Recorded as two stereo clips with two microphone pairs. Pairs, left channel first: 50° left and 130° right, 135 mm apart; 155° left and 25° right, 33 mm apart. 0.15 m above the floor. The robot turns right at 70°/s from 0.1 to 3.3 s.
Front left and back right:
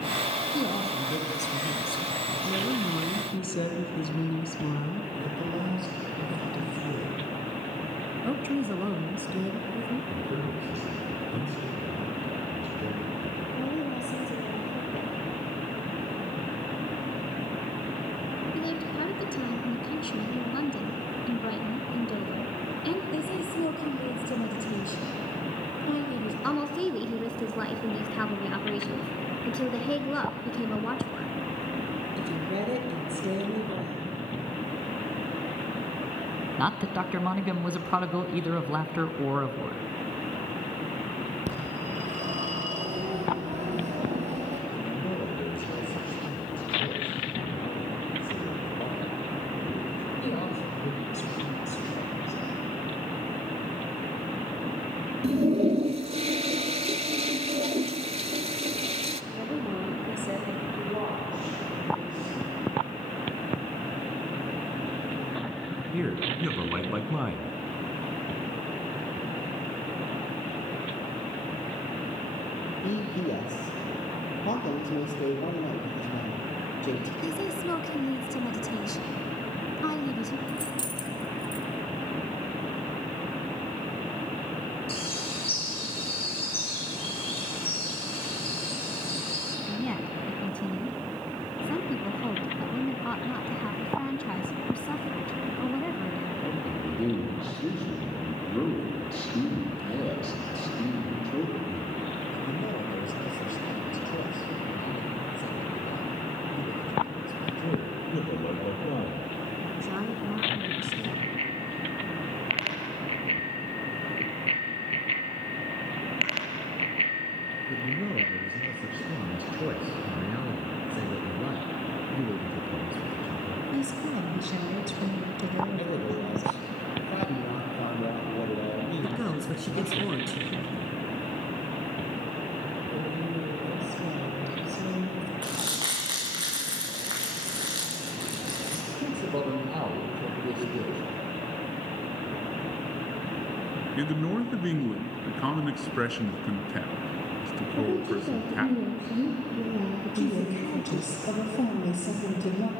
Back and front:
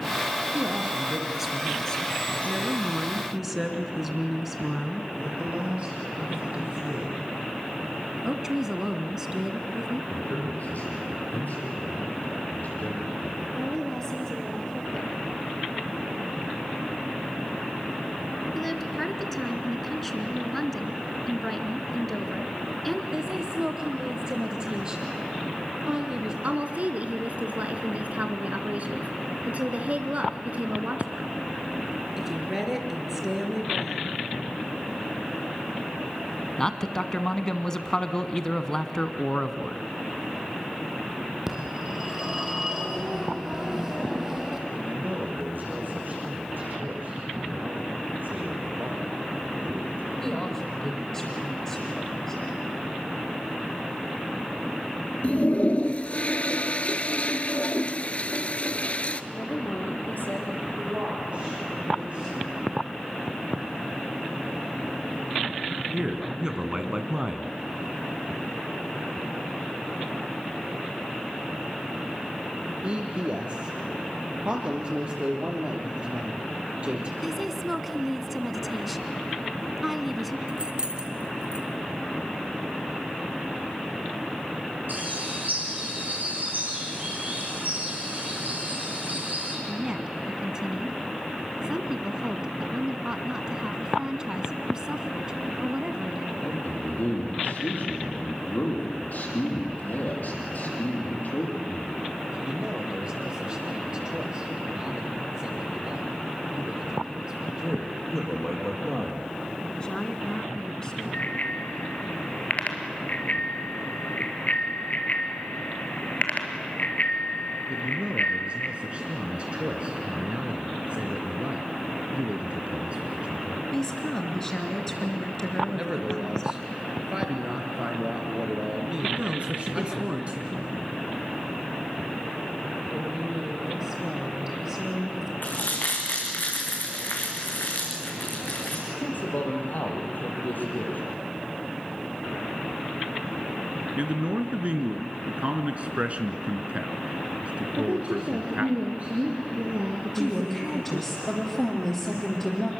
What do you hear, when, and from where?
0.5 s a woman speaking: 5° right, 3 m; by 2.6 s 135° left, 3 m
2.5 s a woman speaking: 5° right, 1.9 m; by 5.0 s 50° left, 1.9 m
5.1 s a man speaking: 75° right, 7 m
8.2 s a woman speaking: 75° right, 1.1 m
10.1 s a man speaking: 170° right, 5.5 m
13.6 s a woman speaking: 80° left, 4 m
18.6 s a woman speaking: 75° left, 2 m
23.1 s a woman speaking: 40° left, 4 m
26.4 s a woman speaking: 30° right, 1.8 m
32.2 s a woman speaking: 100° right, 3 m
36.6 s a man speaking: 170° left, 1.0 m
41.5 s a phone ringing: 100° right, 4 m
44.7 s a man speaking: 5° right, 8.5 m
50.2 s a woman speaking: 80° left, 4.5 m
55.2 s a toilet flushing: 165° right, 0.7 m
59.3 s a woman speaking: 155° left, 3.5 m
60.8 s a woman speaking: 75° right, 9 m
65.9 s a man speaking: 55° right, 1.4 m
72.8 s a man speaking: 30° left, 4.5 m
77.2 s a woman speaking: 60° left, 1.2 m
80.5 s keys jangling: 15° left, 1.3 m
84.9 s a bird: straight ahead, 4 m
89.7 s a woman speaking: 20° right, 1.1 m
96.4 s a man speaking: 130° left, 6.5 m
102.3 s a man speaking: 30° left, 5 m
107.6 s a man speaking: 70° left, 4.5 m
109.7 s a woman speaking: 175° right, 1.5 m
111.1 s a bicycle bell: 170° right, 2 m
117.7 s a man speaking: 55° right, 1.7 m
123.7 s a woman speaking: 135° right, 2.5 m
125.7 s a man speaking: 40° left, 3 m
129.0 s a man speaking: 40° right, 2.0 m
132.9 s a woman speaking: 100° right, 4.5 m
135.4 s crumpling: 170° left, 5 m
138.9 s a man speaking: 170° left, 4 m
144.0 s a man speaking: 40° right, 1.7 m
147.8 s a woman speaking: 60° right, 2.5 m
150.1 s a woman speaking: 70° left, 3.5 m